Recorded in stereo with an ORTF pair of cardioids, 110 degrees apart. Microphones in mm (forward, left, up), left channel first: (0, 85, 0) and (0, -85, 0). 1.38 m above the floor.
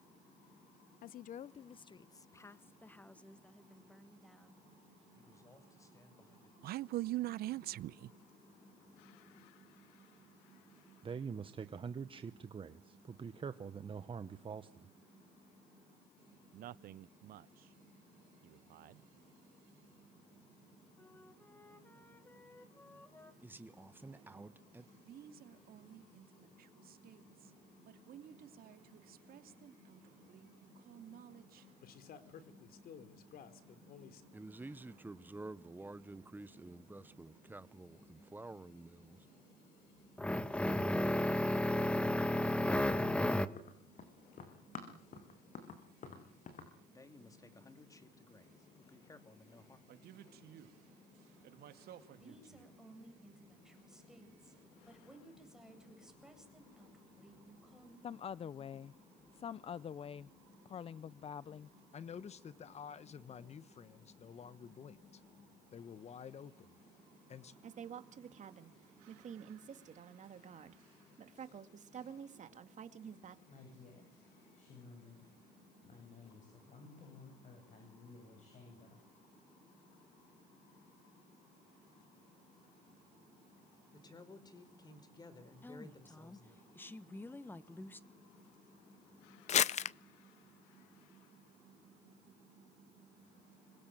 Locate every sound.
1.0 s a woman speaking: 60° left, 0.7 m; by 5.0 s straight ahead, 3 m
5.2 s a man speaking: 20° left, 6.5 m
6.6 s a woman speaking: 70° right, 0.6 m
11.0 s a man speaking: 30° right, 1.1 m
16.5 s a man speaking: 60° right, 0.6 m
21.0 s a flute: 10° left, 2.5 m
23.4 s a man speaking: 10° right, 1.6 m
25.0 s a woman speaking: 60° right, 2.5 m
31.8 s a man speaking: 60° left, 3.5 m
34.3 s a man speaking: 10° right, 0.9 m
40.2 s a drill: 5° left, 1.4 m
43.6 s running footsteps: 50° left, 6 m
46.9 s a man speaking: 20° left, 3.5 m
49.9 s a man speaking: 65° right, 3 m
52.2 s a woman speaking: 5° right, 8 m
58.0 s a woman speaking: 35° left, 0.5 m
61.9 s a man speaking: 40° left, 1.1 m
67.6 s a woman speaking: 45° right, 2.5 m
73.5 s a woman speaking: 45° left, 9 m
83.9 s a woman speaking: 25° left, 4.5 m
85.6 s a woman speaking: 10° left, 1.4 m
89.5 s crumpling: 40° left, 0.6 m